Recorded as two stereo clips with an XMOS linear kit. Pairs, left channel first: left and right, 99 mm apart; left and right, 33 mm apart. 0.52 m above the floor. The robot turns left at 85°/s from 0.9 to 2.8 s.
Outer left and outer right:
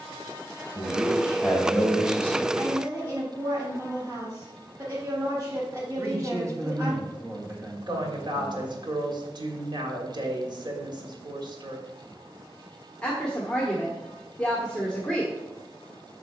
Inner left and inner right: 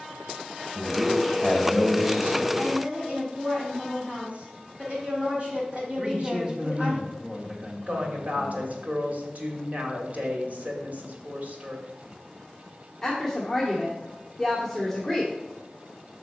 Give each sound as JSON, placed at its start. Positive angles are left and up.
{"t": 0.8, "sound": "a man speaking", "azimuth_deg": 50, "distance_m": 3.5}
{"t": 2.5, "sound": "a woman speaking", "side_deg": -50, "distance_m": 3.5}
{"t": 6.0, "sound": "a man speaking", "side_deg": -30, "distance_m": 1.5}
{"t": 7.9, "sound": "a woman speaking", "side_deg": -50, "distance_m": 1.7}
{"t": 13.0, "sound": "a woman speaking", "side_deg": 10, "distance_m": 1.3}